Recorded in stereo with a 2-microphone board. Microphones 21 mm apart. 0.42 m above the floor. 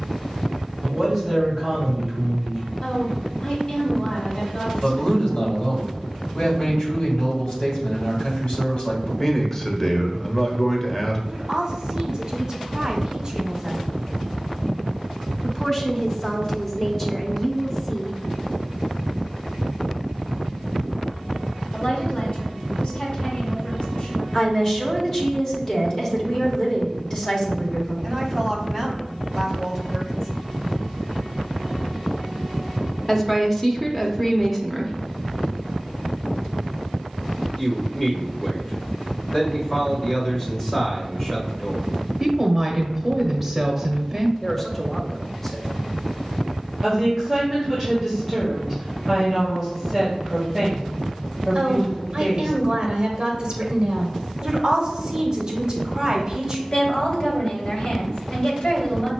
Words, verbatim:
But what is there in common between these people? Oh, I am glad I got a doctor's. But Maroon is not alone. We have many truly noble statesmen in our country's service like Maroon. Meaning, said David, I'm not going to ask. It also seems that you each cry patriotism. Proportion his song to his nature, and you will see. A lighted lantern was kept hanging over his machine. I'm as sure that she is dead as that we are living, decisively reproved. And I fell off a mountain, laughed Walter Perkins. As by a secret of Freemasonry. You needn't wait. Then he followed the others inside and shut the door. People might employ themselves in a family. There are such a lot of them, he said. Of the excitement which had disturbed, I had almost said profane. Oh, I am glad I have got this written down. But it also seems that you each cry patriot. They have all the government in their hands and get very little money.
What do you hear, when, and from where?
0.8 s a man speaking: 5° left (ahead or behind), 2.5 m
2.8 s a woman speaking: 50° left (ahead or behind), 1.6 m
4.8 s a man speaking: 55° left (ahead or behind), 2 m
9.2 s a man speaking: 20° left (ahead or behind), 0.9 m
11.3 s a woman speaking: 30° right (ahead or behind), 0.9 m
15.4 s a woman speaking: 15° left (ahead or behind), 0.9 m
21.7 s a woman speaking: 60° left (ahead or behind), 1.5 m
24.3 s a woman speaking: 25° left (ahead or behind), 1.2 m
28.0 s a woman speaking: 15° left (ahead or behind), 2 m
33.1 s a woman speaking: 15° left (ahead or behind), 0.8 m
37.6 s a man speaking: 25° left (ahead or behind), 1.9 m
42.2 s a woman speaking: 5° right (ahead or behind), 0.8 m
44.4 s a man speaking: 10° left (ahead or behind), 0.8 m
46.8 s a woman speaking: 15° left (ahead or behind), 1.9 m
51.5 s a woman speaking: 35° right (ahead or behind), 1.4 m
54.4 s a woman speaking: 30° right (ahead or behind), 1.1 m
56.7 s a woman speaking: 60° left (ahead or behind), 1.8 m